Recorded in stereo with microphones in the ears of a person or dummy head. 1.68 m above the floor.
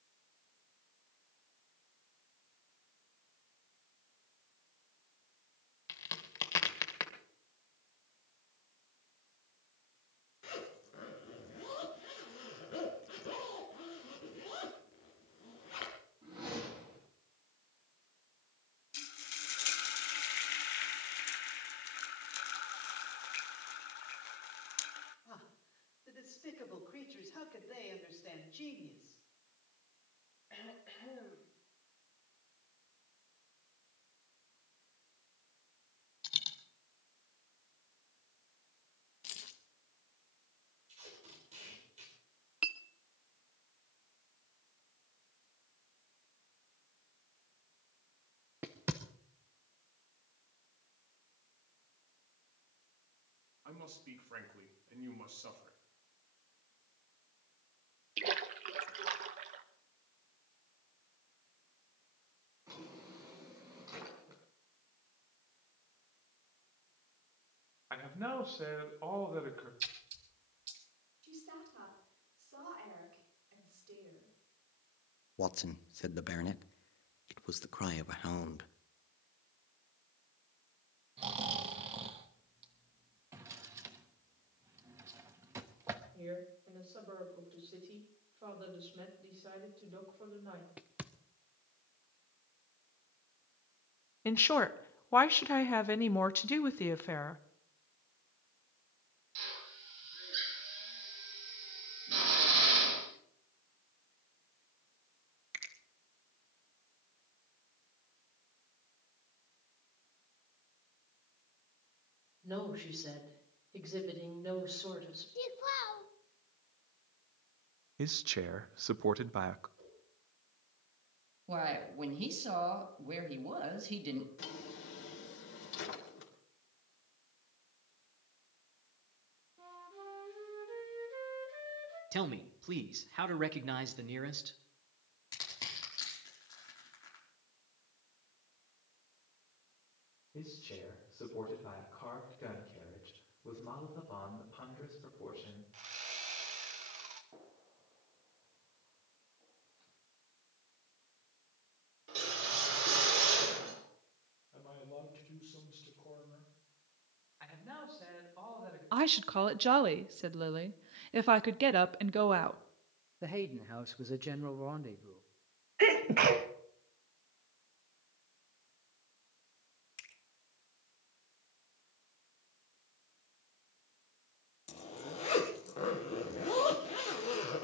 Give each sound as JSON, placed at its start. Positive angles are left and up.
{"t": 5.9, "sound": "a crack", "side_deg": 25, "distance_m": 1.8}
{"t": 10.4, "sound": "a zipper", "side_deg": 45, "distance_m": 3.5}
{"t": 16.2, "sound": "a whoosh", "side_deg": -25, "distance_m": 10.0}
{"t": 18.9, "sound": "frying", "side_deg": 60, "distance_m": 0.9}
{"t": 25.2, "sound": "a man speaking", "side_deg": 10, "distance_m": 7.5}
{"t": 30.5, "sound": "throat clearing", "side_deg": 10, "distance_m": 7.5}
{"t": 36.2, "sound": "a dropped coin", "side_deg": 35, "distance_m": 2.5}
{"t": 39.2, "sound": "keys jangling", "side_deg": 35, "distance_m": 1.0}
{"t": 40.9, "sound": "tape being pulled", "side_deg": -45, "distance_m": 4.5}
{"t": 42.6, "sound": "a clink", "side_deg": -10, "distance_m": 0.6}
{"t": 48.6, "sound": "a crack", "side_deg": -10, "distance_m": 0.8}
{"t": 53.6, "sound": "a man speaking", "side_deg": -60, "distance_m": 3.0}
{"t": 58.2, "sound": "a splash", "side_deg": -45, "distance_m": 1.0}
{"t": 62.7, "sound": "a drawer", "side_deg": -20, "distance_m": 4.5}
{"t": 67.9, "sound": "a man speaking", "side_deg": -15, "distance_m": 3.0}
{"t": 69.8, "sound": "a splash", "side_deg": -40, "distance_m": 2.0}
{"t": 71.2, "sound": "a woman speaking", "side_deg": -80, "distance_m": 10.0}
{"t": 75.4, "sound": "a man speaking", "side_deg": 70, "distance_m": 0.6}
{"t": 81.2, "sound": "snoring", "side_deg": -35, "distance_m": 1.4}
{"t": 83.3, "sound": "a drawer", "side_deg": -25, "distance_m": 1.1}
{"t": 86.1, "sound": "a woman speaking", "side_deg": -35, "distance_m": 5.5}
{"t": 90.8, "sound": "a crack", "side_deg": -10, "distance_m": 0.6}
{"t": 94.2, "sound": "a woman speaking", "side_deg": 15, "distance_m": 0.7}
{"t": 99.3, "sound": "a drill", "side_deg": -80, "distance_m": 7.0}
{"t": 105.5, "sound": "a finger snap", "side_deg": -35, "distance_m": 1.5}
{"t": 112.4, "sound": "a woman speaking", "side_deg": -20, "distance_m": 5.5}
{"t": 115.3, "sound": "a child speaking", "side_deg": 50, "distance_m": 1.2}
{"t": 118.0, "sound": "a man speaking", "side_deg": -70, "distance_m": 0.5}
{"t": 119.8, "sound": "a whoosh", "side_deg": -85, "distance_m": 8.0}
{"t": 121.5, "sound": "a woman speaking", "side_deg": -40, "distance_m": 3.0}
{"t": 124.4, "sound": "a drawer", "side_deg": 75, "distance_m": 3.5}
{"t": 129.6, "sound": "a flute", "side_deg": -30, "distance_m": 2.0}
{"t": 132.1, "sound": "a man speaking", "side_deg": -65, "distance_m": 1.0}
{"t": 135.3, "sound": "crushing", "side_deg": 20, "distance_m": 5.0}
{"t": 140.3, "sound": "a man speaking", "side_deg": 20, "distance_m": 6.0}
{"t": 145.7, "sound": "sawing", "side_deg": -40, "distance_m": 1.1}
{"t": 147.3, "sound": "a gunshot", "side_deg": -30, "distance_m": 7.0}
{"t": 152.1, "sound": "a whoosh", "side_deg": -85, "distance_m": 4.5}
{"t": 154.5, "sound": "a man speaking", "side_deg": 35, "distance_m": 5.5}
{"t": 157.4, "sound": "a man speaking", "side_deg": -15, "distance_m": 7.5}
{"t": 158.9, "sound": "a woman speaking", "side_deg": -40, "distance_m": 0.6}
{"t": 163.2, "sound": "a man speaking", "side_deg": -15, "distance_m": 0.8}
{"t": 165.8, "sound": "a sneeze", "side_deg": -55, "distance_m": 0.9}
{"t": 170.0, "sound": "a finger snap", "side_deg": 85, "distance_m": 4.5}
{"t": 174.7, "sound": "a zipper", "side_deg": 35, "distance_m": 1.7}